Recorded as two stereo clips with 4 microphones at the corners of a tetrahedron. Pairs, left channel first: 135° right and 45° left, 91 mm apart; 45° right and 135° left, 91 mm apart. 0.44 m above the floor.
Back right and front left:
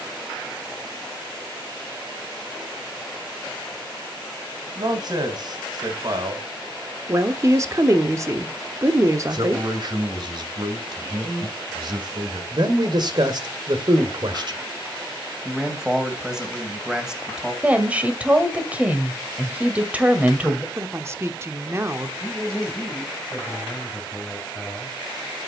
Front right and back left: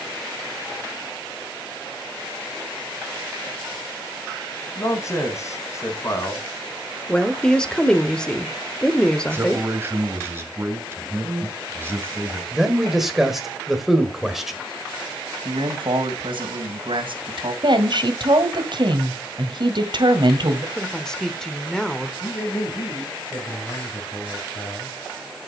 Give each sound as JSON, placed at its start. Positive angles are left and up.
{"t": 4.8, "sound": "a man speaking", "azimuth_deg": 10, "distance_m": 2.5}
{"t": 7.1, "sound": "a woman speaking", "azimuth_deg": 30, "distance_m": 1.2}
{"t": 9.3, "sound": "a man speaking", "azimuth_deg": 75, "distance_m": 2.5}
{"t": 12.5, "sound": "a man speaking", "azimuth_deg": 50, "distance_m": 1.8}
{"t": 15.4, "sound": "a man speaking", "azimuth_deg": 130, "distance_m": 3.0}
{"t": 17.6, "sound": "a woman speaking", "azimuth_deg": 120, "distance_m": 2.0}
{"t": 20.8, "sound": "a woman speaking", "azimuth_deg": 30, "distance_m": 1.2}
{"t": 22.2, "sound": "a man speaking", "azimuth_deg": -50, "distance_m": 3.0}